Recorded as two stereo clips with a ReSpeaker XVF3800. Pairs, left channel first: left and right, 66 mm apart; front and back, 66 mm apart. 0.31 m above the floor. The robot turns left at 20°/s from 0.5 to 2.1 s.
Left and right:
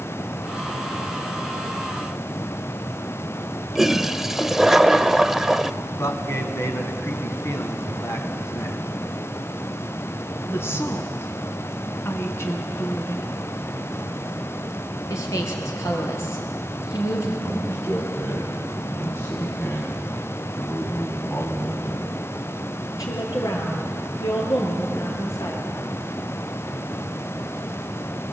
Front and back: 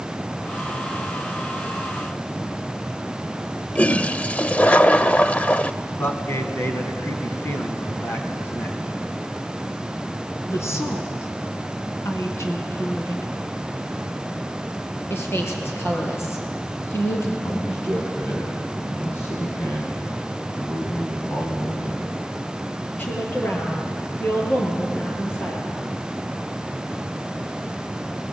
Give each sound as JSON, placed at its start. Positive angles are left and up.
{"t": 3.8, "sound": "a toilet flushing", "azimuth_deg": -15, "distance_m": 0.5}
{"t": 5.8, "sound": "a man speaking", "azimuth_deg": 50, "distance_m": 2.5}
{"t": 10.5, "sound": "a woman speaking", "azimuth_deg": 40, "distance_m": 2.5}
{"t": 15.1, "sound": "a woman speaking", "azimuth_deg": 50, "distance_m": 5.0}
{"t": 17.4, "sound": "a man speaking", "azimuth_deg": 40, "distance_m": 3.0}
{"t": 23.0, "sound": "a woman speaking", "azimuth_deg": 60, "distance_m": 6.0}